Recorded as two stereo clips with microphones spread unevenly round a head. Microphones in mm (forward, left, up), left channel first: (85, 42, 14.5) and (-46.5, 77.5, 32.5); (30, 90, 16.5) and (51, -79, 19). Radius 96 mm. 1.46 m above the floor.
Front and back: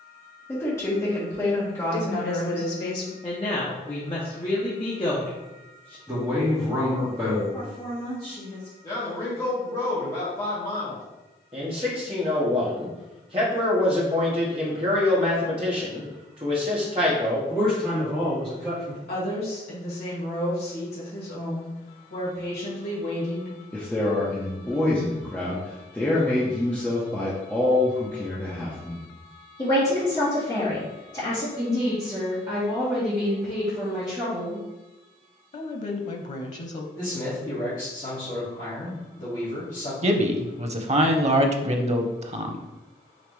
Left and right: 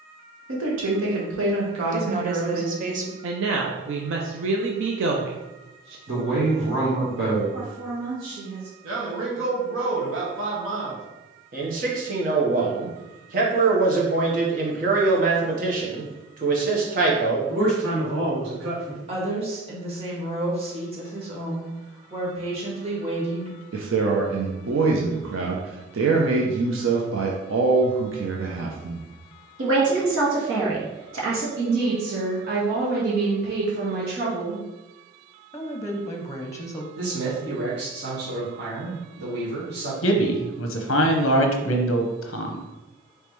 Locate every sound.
0.5 s a woman speaking: 90° right, 1.4 m
1.9 s a woman speaking: 40° right, 1.1 m
3.2 s a woman speaking: 80° right, 0.6 m
6.1 s a man speaking: 120° right, 1.4 m
7.5 s a woman speaking: 95° right, 1.5 m
8.8 s a man speaking: 85° right, 1.6 m
11.5 s a man speaking: 135° right, 1.1 m
17.5 s a man speaking: 110° right, 1.9 m
19.1 s a woman speaking: 25° right, 1.8 m
23.7 s a man speaking: 100° right, 0.6 m
29.6 s a man speaking: 85° right, 1.9 m
31.6 s a woman speaking: 125° right, 1.2 m
35.5 s a woman speaking: 25° left, 0.7 m
37.0 s a man speaking: 65° right, 1.7 m
40.0 s a man speaking: 125° left, 0.7 m